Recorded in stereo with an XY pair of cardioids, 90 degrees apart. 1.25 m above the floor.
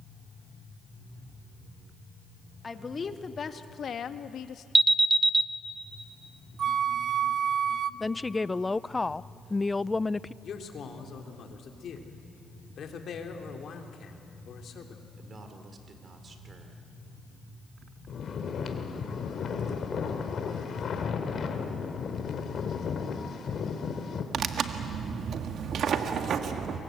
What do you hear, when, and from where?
2.6 s a woman speaking: 30° left, 1.9 m; by 4.7 s 80° left, 1.4 m
4.8 s an alarm: 20° right, 0.6 m
6.6 s a flute: 65° right, 0.5 m
8.0 s a woman speaking: 20° left, 0.5 m
10.4 s a man speaking: 65° left, 3.5 m
15.2 s a man speaking: 45° right, 3.5 m
18.1 s snoring: 55° left, 2.5 m
24.3 s tearing paper: 70° right, 1.6 m